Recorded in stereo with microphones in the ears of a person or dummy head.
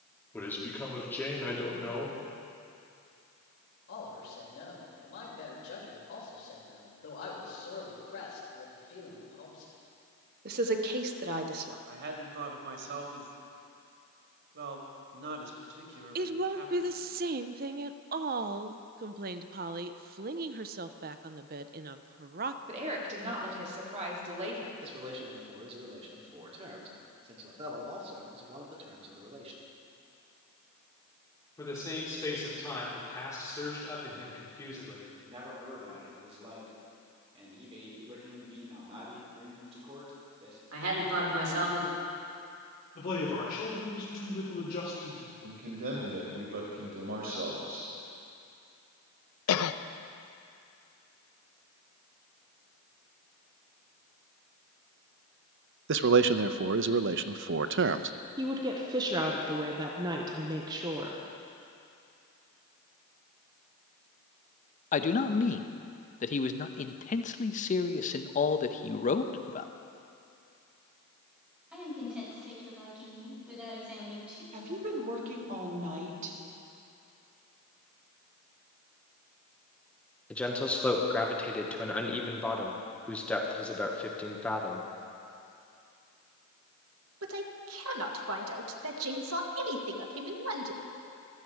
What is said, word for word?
What has become of Jane, I don't know. Oliver said no. My better judgment also said no, though I was sorely oppressed with a feeling of homesick. This is a case that I dislike. I hadn't thought of myself as, well, not as particular as It you won't have be the been. same thing at all, complained Polly, flinging herself back on the bed in a But Eric did not let his paroxysm. surprise delay him. This relation, therefore, is a relation of four terms, since Othello also is one of the terms of the relation. For the same space of time the past surged up in him confusedly. He never heard about it in his life. And he bade Ibrahim bin al-Hadi bring him to court. This I hadn't thought of myself as The play of our children is too little adjusted. We condemn, yet we but condemn ourselves. This relation, therefore, is a relation of four terms. He would get Fisher out of the way that night and make sure. I do not mean that he was not intensely serious in all that he wrote about. I am content to take your liking without examining it too Have you thoroughly. been working all night? The gentle slope gravitated to an uneven bottom, whose depth was about fifteen fathom. But I cannot find out that Jane saw anything of him in London.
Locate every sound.
0.3 s a man speaking: 10° left (ahead or behind), 3 m
3.9 s a man speaking: 65° left (ahead or behind), 5 m
10.4 s a woman speaking: 50° right (ahead or behind), 1.3 m
11.9 s a woman speaking: 60° right (ahead or behind), 1.8 m
16.1 s a woman speaking: 40° right (ahead or behind), 0.5 m
22.7 s a woman speaking: 35° right (ahead or behind), 3 m
24.8 s a man speaking: 30° right (ahead or behind), 3 m
31.6 s a man speaking: 15° left (ahead or behind), 3.5 m
35.3 s a man speaking: 30° right (ahead or behind), 4.5 m
40.7 s a woman speaking: 80° right, 4 m
43.0 s a man speaking: 45° left (ahead or behind), 3 m
45.4 s a man speaking: 65° right (ahead or behind), 2.5 m
49.5 s a cough: 75° left (ahead or behind), 0.6 m
55.9 s a man speaking: 60° right (ahead or behind), 0.6 m
58.4 s a woman speaking: 20° right (ahead or behind), 0.8 m
64.9 s a man speaking: 35° left (ahead or behind), 0.7 m
71.7 s a woman speaking: 10° right (ahead or behind), 6.5 m
74.5 s a woman speaking: 40° right (ahead or behind), 2.5 m
80.3 s a man speaking: 5° left (ahead or behind), 1.1 m
87.2 s a woman speaking: 70° right (ahead or behind), 1.7 m